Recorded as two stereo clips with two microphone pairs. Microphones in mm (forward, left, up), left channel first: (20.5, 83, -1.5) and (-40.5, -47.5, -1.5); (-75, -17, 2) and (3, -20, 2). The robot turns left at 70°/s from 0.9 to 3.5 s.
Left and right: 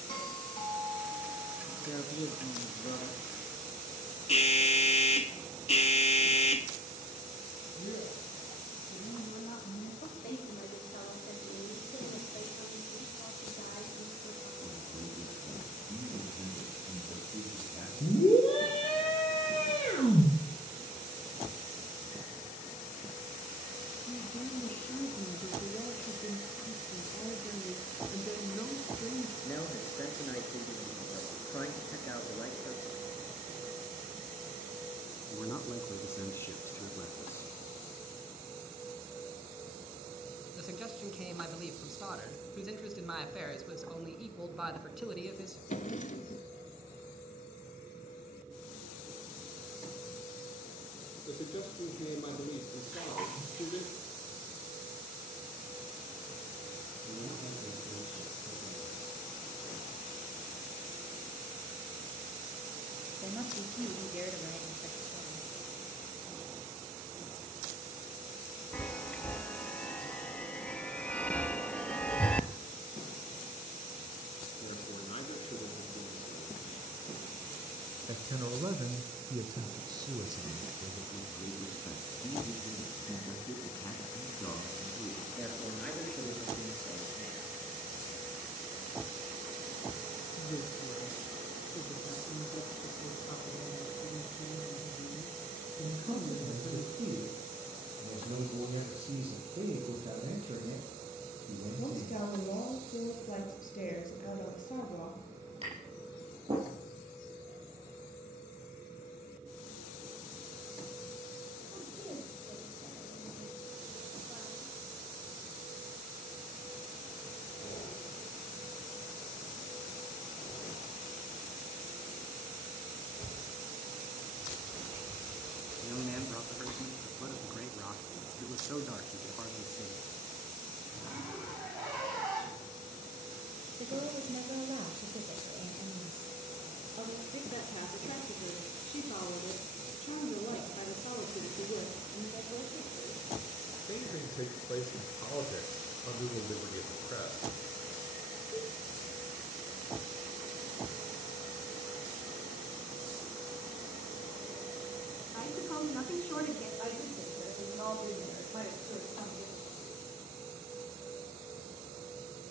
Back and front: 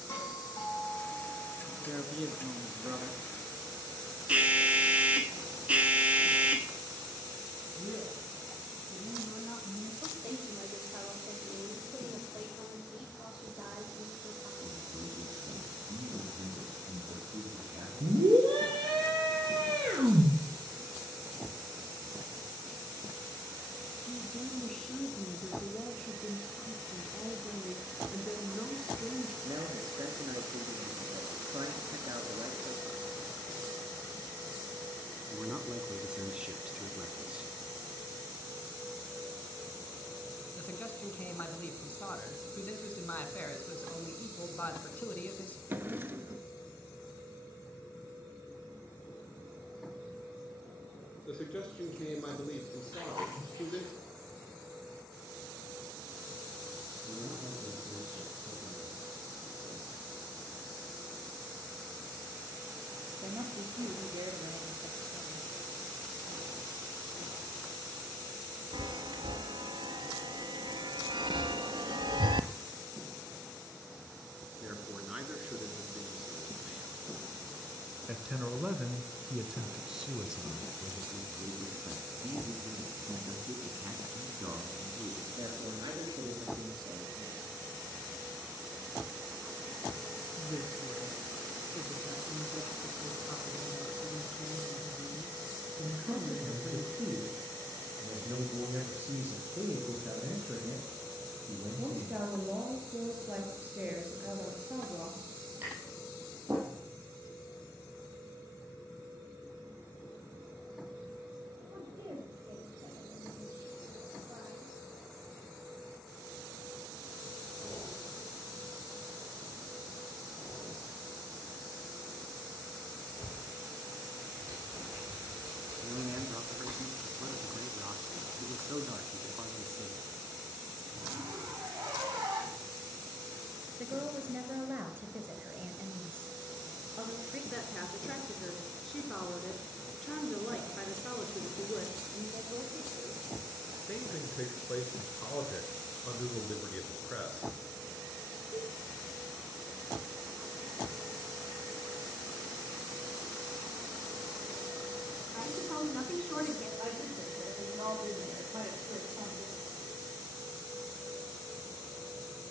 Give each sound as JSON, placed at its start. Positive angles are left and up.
{"t": 0.1, "sound": "a doorbell", "azimuth_deg": 125, "distance_m": 9.0}
{"t": 1.7, "sound": "a man speaking", "azimuth_deg": 140, "distance_m": 1.7}
{"t": 4.3, "sound": "an alarm", "azimuth_deg": 65, "distance_m": 1.0}
{"t": 7.8, "sound": "a woman speaking", "azimuth_deg": 110, "distance_m": 6.0}
{"t": 10.0, "sound": "a woman speaking", "azimuth_deg": 80, "distance_m": 7.5}
{"t": 14.6, "sound": "a man speaking", "azimuth_deg": -20, "distance_m": 4.5}
{"t": 18.0, "sound": "a scream", "azimuth_deg": 15, "distance_m": 4.5}
{"t": 24.1, "sound": "a woman speaking", "azimuth_deg": 115, "distance_m": 1.1}
{"t": 29.4, "sound": "a man speaking", "azimuth_deg": -5, "distance_m": 1.6}
{"t": 35.3, "sound": "a man speaking", "azimuth_deg": 55, "distance_m": 1.0}
{"t": 40.6, "sound": "a man speaking", "azimuth_deg": 160, "distance_m": 1.2}
{"t": 45.7, "sound": "a drawer", "azimuth_deg": 60, "distance_m": 0.7}
{"t": 51.3, "sound": "a man speaking", "azimuth_deg": 105, "distance_m": 1.7}
{"t": 52.9, "sound": "chewing", "azimuth_deg": -30, "distance_m": 9.5}
{"t": 57.0, "sound": "a man speaking", "azimuth_deg": -65, "distance_m": 5.0}
{"t": 63.1, "sound": "a woman speaking", "azimuth_deg": -30, "distance_m": 2.5}
{"t": 68.7, "sound": "a chime", "azimuth_deg": -15, "distance_m": 0.6}
{"t": 74.6, "sound": "a man speaking", "azimuth_deg": 75, "distance_m": 2.0}
{"t": 78.1, "sound": "a man speaking", "azimuth_deg": -80, "distance_m": 1.2}
{"t": 81.1, "sound": "a man speaking", "azimuth_deg": 20, "distance_m": 1.9}
{"t": 85.3, "sound": "a man speaking", "azimuth_deg": -15, "distance_m": 2.5}
{"t": 90.4, "sound": "a woman speaking", "azimuth_deg": 100, "distance_m": 1.5}
{"t": 95.8, "sound": "a man speaking", "azimuth_deg": -65, "distance_m": 5.5}
{"t": 101.8, "sound": "a woman speaking", "azimuth_deg": 65, "distance_m": 3.5}
{"t": 105.6, "sound": "tapping", "azimuth_deg": -65, "distance_m": 7.5}
{"t": 111.7, "sound": "a woman speaking", "azimuth_deg": -50, "distance_m": 4.5}
{"t": 117.6, "sound": "breathing", "azimuth_deg": 110, "distance_m": 3.5}
{"t": 124.4, "sound": "typing on a keyboard", "azimuth_deg": -55, "distance_m": 7.0}
{"t": 125.8, "sound": "a man speaking", "azimuth_deg": -25, "distance_m": 1.3}
{"t": 130.9, "sound": "a zipper", "azimuth_deg": -50, "distance_m": 10.0}
{"t": 133.8, "sound": "a woman speaking", "azimuth_deg": -65, "distance_m": 2.0}
{"t": 137.5, "sound": "a woman speaking", "azimuth_deg": 95, "distance_m": 2.5}
{"t": 142.1, "sound": "a woman speaking", "azimuth_deg": -35, "distance_m": 5.5}
{"t": 143.9, "sound": "a man speaking", "azimuth_deg": 120, "distance_m": 1.5}
{"t": 148.5, "sound": "a cowbell", "azimuth_deg": 0, "distance_m": 3.0}
{"t": 155.3, "sound": "a woman speaking", "azimuth_deg": 120, "distance_m": 1.4}
{"t": 156.8, "sound": "a woman speaking", "azimuth_deg": -40, "distance_m": 7.5}